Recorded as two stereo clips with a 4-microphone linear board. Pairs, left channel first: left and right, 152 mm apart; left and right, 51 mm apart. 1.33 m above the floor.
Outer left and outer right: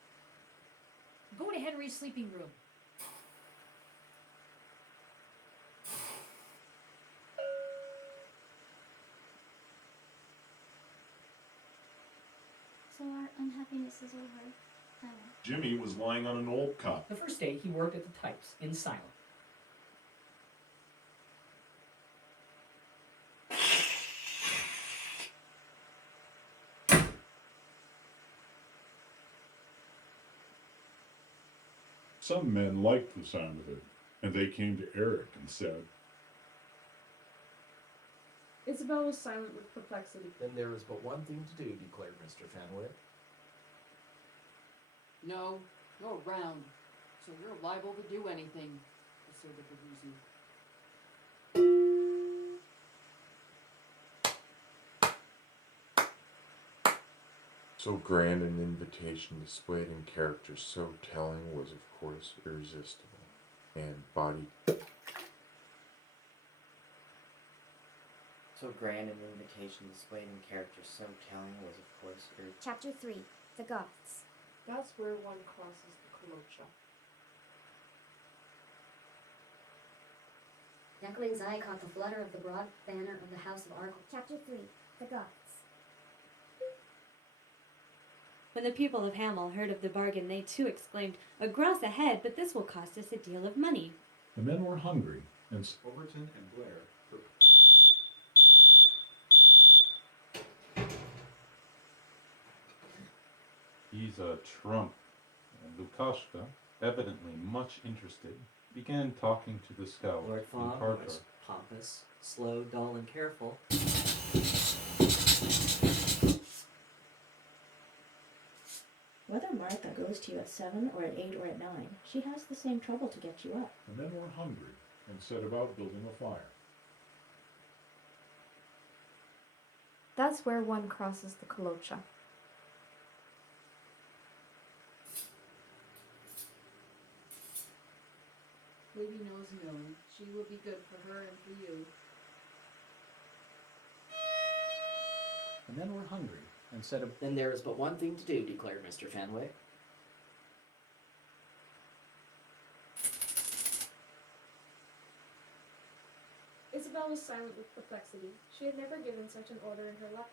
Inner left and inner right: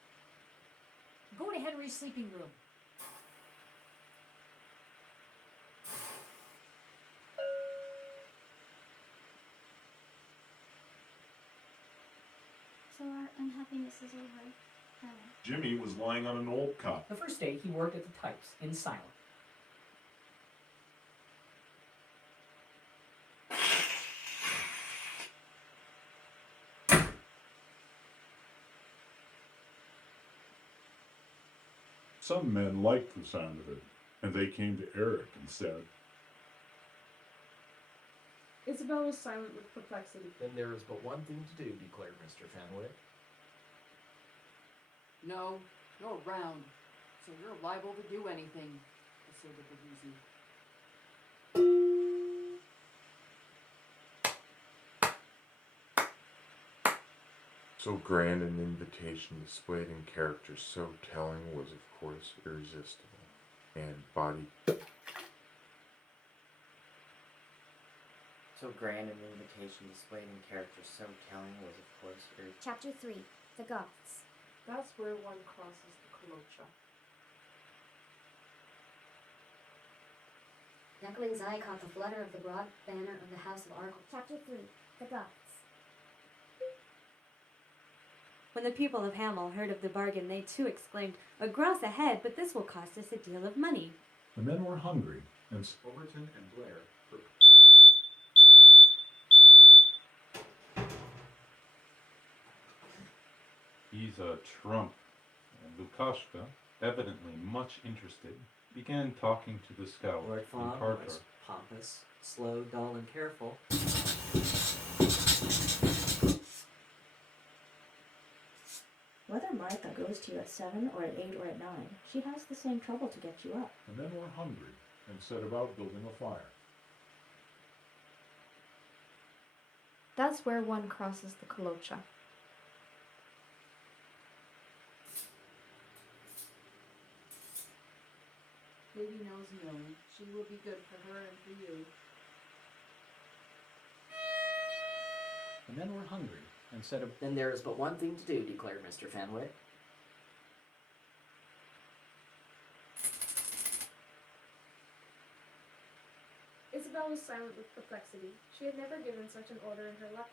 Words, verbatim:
Go to Henry's sleeping room. So our unhappiness is over. Jimmy was lying on an old cot. The first day, he worked at the types, in silence. Some men liked the sound of it, and they came to Eric and said, Isabel was silent with perplexity. Then there is but one thing to do, declared Mister Fenwick. No, you're round, so you're liable to do anything, asserted the Boozy. So grand an invitation displayed in characters so telling was of course irresistible, and body... So grand an invitation displayed in characters so telling was of course irresistible. Chapter three. The Goths. That's where one crosses the Kolocha. Duckling's eye caught the flutter of the broad banner of the House of Arkle. Chapter three. The Goths. When the people of Hamel heard of the bargain, they too exclaimed, "A gross ahead, but this will cost us a deal of money." The men were hungry, and Overton and Blair were... He's a trump. And Lukashka, evidently much interested, began talking to the scout. Lord Fawn was pompous, slow, dull, and careful. Whether Martha goes to you at seven or at eight or at nine, she has the same trouble to get you up. The men were hungry and set about building a fire. That's where one crosses the Kolocha. Baby knows Millie. She will be good for her and for you. The men were hungry and said, Then there is but one thing to do, declared Mister Fenwick. Isabel was silent with perplexity. She had never given such an order in her life.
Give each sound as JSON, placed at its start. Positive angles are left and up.
{"t": 1.3, "sound": "a woman speaking", "side_deg": -65, "distance_m": 0.9}
{"t": 3.0, "sound": "a hiss", "side_deg": -75, "distance_m": 1.9}
{"t": 7.4, "sound": "a bell", "side_deg": -80, "distance_m": 1.8}
{"t": 12.9, "sound": "a woman speaking", "side_deg": 20, "distance_m": 1.6}
{"t": 15.4, "sound": "a man speaking", "side_deg": 15, "distance_m": 1.5}
{"t": 17.1, "sound": "a man speaking", "side_deg": -85, "distance_m": 1.9}
{"t": 23.5, "sound": "laughter", "side_deg": 30, "distance_m": 1.3}
{"t": 26.9, "sound": "a door slam", "side_deg": -60, "distance_m": 1.5}
{"t": 32.2, "sound": "a man speaking", "side_deg": -65, "distance_m": 1.0}
{"t": 38.7, "sound": "a woman speaking", "side_deg": 15, "distance_m": 1.0}
{"t": 40.4, "sound": "a man speaking", "side_deg": -20, "distance_m": 1.0}
{"t": 45.2, "sound": "a woman speaking", "side_deg": 40, "distance_m": 1.0}
{"t": 51.5, "sound": "dishes clattering", "side_deg": -70, "distance_m": 1.6}
{"t": 54.2, "sound": "a clap", "side_deg": -35, "distance_m": 0.6}
{"t": 57.8, "sound": "a man speaking", "side_deg": 35, "distance_m": 0.5}
{"t": 64.7, "sound": "a splash", "side_deg": -20, "distance_m": 0.7}
{"t": 68.6, "sound": "a man speaking", "side_deg": -55, "distance_m": 1.6}
{"t": 72.6, "sound": "a woman speaking", "side_deg": 0, "distance_m": 0.6}
{"t": 74.7, "sound": "a woman speaking", "side_deg": -60, "distance_m": 1.4}
{"t": 81.0, "sound": "a woman speaking", "side_deg": -80, "distance_m": 1.8}
{"t": 84.1, "sound": "a woman speaking", "side_deg": -65, "distance_m": 0.6}
{"t": 86.6, "sound": "a cowbell", "side_deg": -30, "distance_m": 1.1}
{"t": 88.5, "sound": "a woman speaking", "side_deg": -50, "distance_m": 0.7}
{"t": 94.4, "sound": "a man speaking", "side_deg": -60, "distance_m": 1.4}
{"t": 95.8, "sound": "a man speaking", "side_deg": -75, "distance_m": 2.0}
{"t": 97.4, "sound": "a fire alarm", "side_deg": 20, "distance_m": 0.8}
{"t": 100.3, "sound": "a rattle", "side_deg": -75, "distance_m": 1.8}
{"t": 103.9, "sound": "a man speaking", "side_deg": -10, "distance_m": 0.8}
{"t": 110.2, "sound": "a man speaking", "side_deg": -65, "distance_m": 1.2}
{"t": 113.7, "sound": "writing", "side_deg": -70, "distance_m": 2.0}
{"t": 116.4, "sound": "tearing paper", "side_deg": -85, "distance_m": 2.0}
{"t": 119.3, "sound": "a woman speaking", "side_deg": -60, "distance_m": 0.9}
{"t": 123.9, "sound": "a man speaking", "side_deg": 85, "distance_m": 0.9}
{"t": 130.2, "sound": "a woman speaking", "side_deg": 15, "distance_m": 0.6}
{"t": 135.1, "sound": "cutlery clinking", "side_deg": -70, "distance_m": 1.3}
{"t": 138.9, "sound": "a woman speaking", "side_deg": -85, "distance_m": 2.0}
{"t": 144.1, "sound": "a violin", "side_deg": -40, "distance_m": 1.5}
{"t": 145.7, "sound": "a man speaking", "side_deg": -20, "distance_m": 0.6}
{"t": 147.2, "sound": "a man speaking", "side_deg": 50, "distance_m": 1.0}
{"t": 153.0, "sound": "a rattle", "side_deg": -45, "distance_m": 1.4}
{"t": 156.7, "sound": "a woman speaking", "side_deg": -45, "distance_m": 1.7}